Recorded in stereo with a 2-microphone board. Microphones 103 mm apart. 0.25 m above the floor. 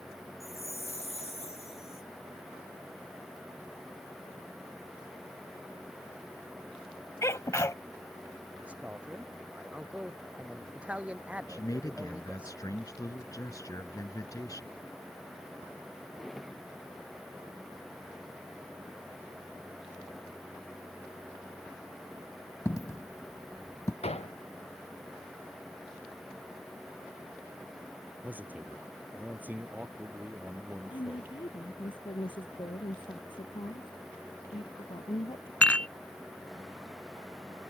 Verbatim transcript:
My uncle, and an Italian abbot. She made again that strange little gesture of invitation. Hesitated, glancing awkwardly on one foot. Said Missus Bird in shocked surprise. I've forgotten what.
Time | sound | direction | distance
0.4 | a chime | 80° left | ?
7.2 | a sneeze | 30° left (ahead or behind) | ?
8.6 | a man speaking | 10° right (ahead or behind) | ?
11.5 | a man speaking | 35° left (ahead or behind) | ?
16.1 | a drawer | centre (ahead or behind) | ?
22.6 | a dropped coin | 30° left (ahead or behind) | ?
24.0 | a gunshot | 80° left | ?
28.2 | a man speaking | 15° right (ahead or behind) | ?
30.9 | a woman speaking | 50° left (ahead or behind) | ?
35.6 | dishes clattering | 15° left (ahead or behind) | ?